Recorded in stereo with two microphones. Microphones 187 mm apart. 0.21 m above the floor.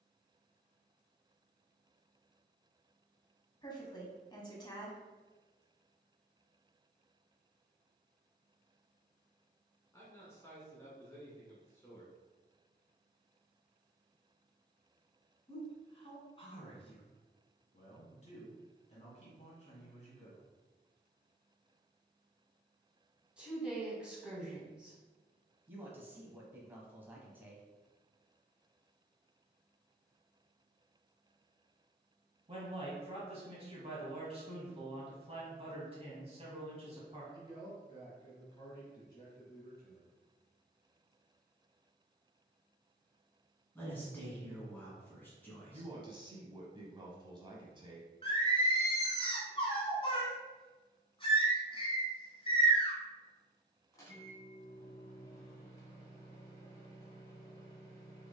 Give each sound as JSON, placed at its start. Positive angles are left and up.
{"t": 3.6, "sound": "a woman speaking", "side_deg": 25, "distance_m": 1.2}
{"t": 9.9, "sound": "a man speaking", "side_deg": 15, "distance_m": 1.9}
{"t": 15.5, "sound": "a man speaking", "side_deg": 30, "distance_m": 1.6}
{"t": 17.7, "sound": "a man speaking", "side_deg": 40, "distance_m": 1.7}
{"t": 23.4, "sound": "a woman speaking", "side_deg": -5, "distance_m": 1.5}
{"t": 25.7, "sound": "a man speaking", "side_deg": -10, "distance_m": 1.0}
{"t": 32.5, "sound": "a man speaking", "side_deg": -35, "distance_m": 1.4}
{"t": 37.3, "sound": "a man speaking", "side_deg": 20, "distance_m": 1.4}
{"t": 43.8, "sound": "a man speaking", "side_deg": 10, "distance_m": 1.8}
{"t": 45.7, "sound": "a man speaking", "side_deg": -25, "distance_m": 1.0}
{"t": 48.2, "sound": "singing", "side_deg": 30, "distance_m": 1.0}
{"t": 53.9, "sound": "a microwave", "side_deg": 15, "distance_m": 1.5}